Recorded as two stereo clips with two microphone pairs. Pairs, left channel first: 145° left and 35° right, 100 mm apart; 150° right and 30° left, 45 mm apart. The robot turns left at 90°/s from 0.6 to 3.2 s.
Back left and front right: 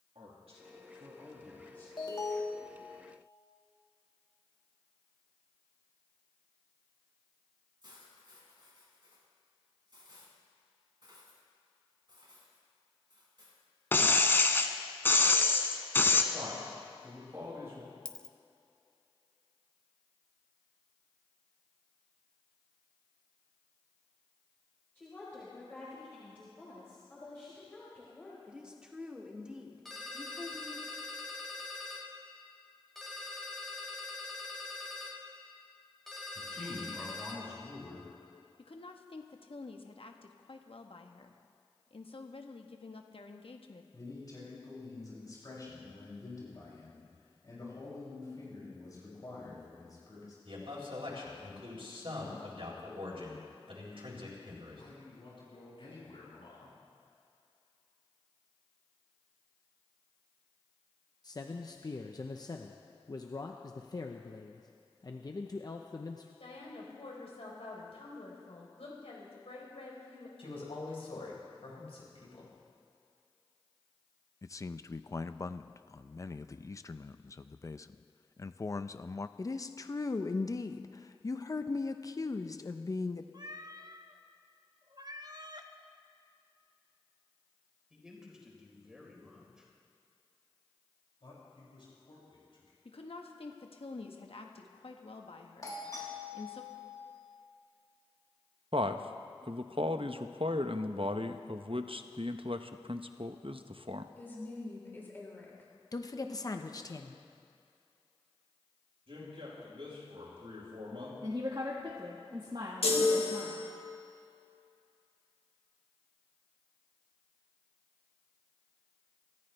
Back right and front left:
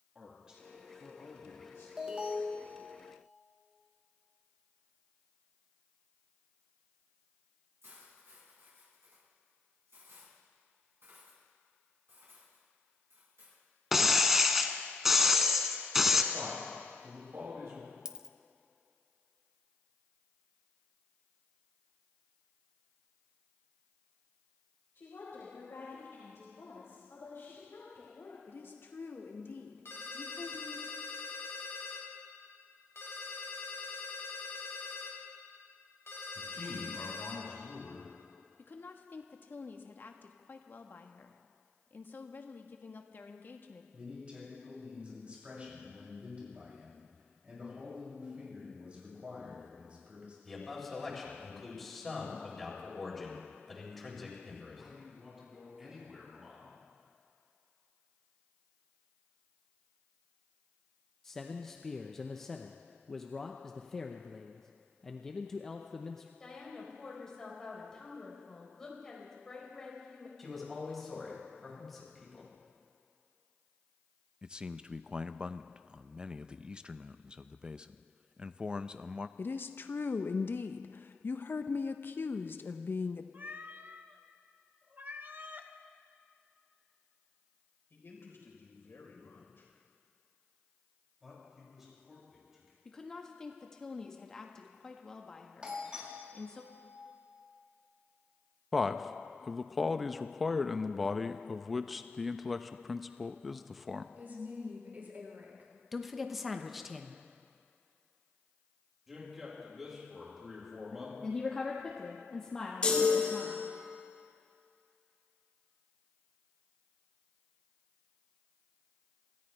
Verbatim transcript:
Art for arguments. Tá, tudo fala mesmo. She wondered where Raggedy Andy was, although she did not get word. It is true, indeed. You heard me. The king, our honest ruler. You could not think the Tilneys had acted quite well by her, in so readily giving up their engagement. Many technical means of expression were invented by him, and a wholly new fingering was required for his purpose. The above selection includes some of doubtful origin, but intrinsic interest. I wouldn't want to go anywhere, Mom. Seven spears, and the seventh was wrought as the fairy blades, and given to Elf the minstrel. Diana poured herself out a tumblerful, looked at its bright red hue. She was always sorry for homesick people. It seems to be quite abundant on many of the eastern mountains of the basin, and forms a mark. It is true, indeed. You heard me accused of being a... He interested you very much, but he was courtly to me. You could not think the Tilneys had acted quite well by her, in so... Five. Of the qualities required in the body, of which the intellectual principle is the form. His name is Eric. Don't forget the sandwich tin. Jim kept this for three or four months. And he recovered quickly and smiled.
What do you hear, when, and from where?
0.1 s a man speaking: 35° right, 1.8 m; by 1.9 s 150° right, 1.8 m
2.0 s an alarm: 110° left, 1.8 m; by 2.6 s 55° left, 1.8 m
7.8 s cutlery clinking: 10° left, 6 m
13.9 s breaking glass: 115° left, 0.9 m
16.3 s a man speaking: 30° left, 6 m
18.1 s a dropped coin: 90° left, 0.6 m
24.9 s a woman speaking: 140° right, 4.5 m
28.5 s a woman speaking: 115° right, 2.0 m
29.9 s a ringtone: 125° right, 3 m
36.4 s a man speaking: 155° right, 4.5 m
38.6 s a woman speaking: 170° left, 1.2 m
43.9 s a man speaking: 95° left, 6.5 m
50.5 s a man speaking: 60° right, 4 m
54.7 s a man speaking: 115° left, 7 m
61.2 s a man speaking: 135° left, 0.8 m
66.4 s a woman speaking: 135° left, 4 m
70.4 s a man speaking: 125° left, 4.5 m
74.4 s a man speaking: 95° left, 0.5 m
79.4 s a woman speaking: 170° right, 0.7 m
83.3 s a cat meowing: straight ahead, 0.8 m
87.9 s a man speaking: 115° right, 4 m
91.2 s a man speaking: 115° left, 6.5 m
92.8 s a woman speaking: 135° left, 1.5 m
95.6 s a doorbell: 95° left, 3 m
98.7 s a man speaking: 55° right, 0.7 m
104.2 s a woman speaking: 80° left, 4 m
105.9 s a woman speaking: 115° left, 1.0 m
109.1 s a man speaking: 45° right, 4.5 m
111.2 s a woman speaking: 70° right, 1.5 m
112.8 s a chime: 150° left, 1.8 m